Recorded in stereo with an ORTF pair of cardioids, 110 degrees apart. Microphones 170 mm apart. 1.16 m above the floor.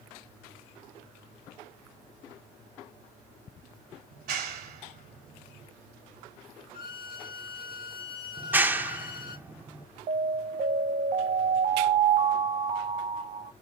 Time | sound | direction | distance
4.1 | a clap | 65° right | 1.2 m
6.7 | a violin | 65° left | 1.1 m
8.4 | a clap | 10° right | 0.5 m
10.1 | an alarm | 55° right | 1.0 m